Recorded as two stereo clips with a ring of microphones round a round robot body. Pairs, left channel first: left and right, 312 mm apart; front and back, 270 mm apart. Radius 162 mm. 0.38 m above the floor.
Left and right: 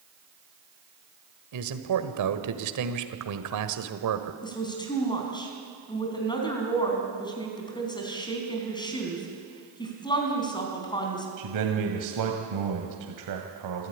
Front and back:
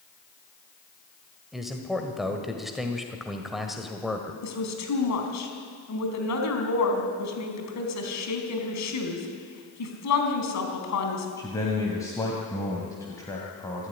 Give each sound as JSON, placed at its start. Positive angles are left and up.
{"t": 1.5, "sound": "a man speaking", "azimuth_deg": -90, "distance_m": 1.7}
{"t": 4.4, "sound": "a woman speaking", "azimuth_deg": 15, "distance_m": 4.0}
{"t": 11.4, "sound": "a man speaking", "azimuth_deg": -80, "distance_m": 2.0}